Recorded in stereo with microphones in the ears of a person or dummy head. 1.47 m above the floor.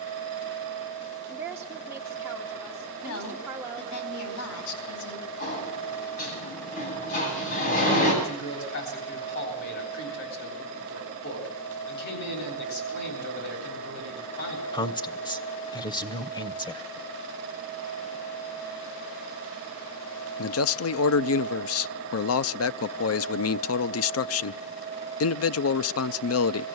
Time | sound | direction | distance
1.3 | a woman speaking | 10° right (ahead or behind) | 2 m
3.0 | a woman speaking | 85° left | 4.5 m
5.4 | a sliding door | 45° left (ahead or behind) | 10 m
8.2 | a man speaking | 65° left (ahead or behind) | 8.5 m
14.7 | a woman speaking | 20° left (ahead or behind) | 0.7 m
20.4 | a man speaking | 65° left (ahead or behind) | 0.5 m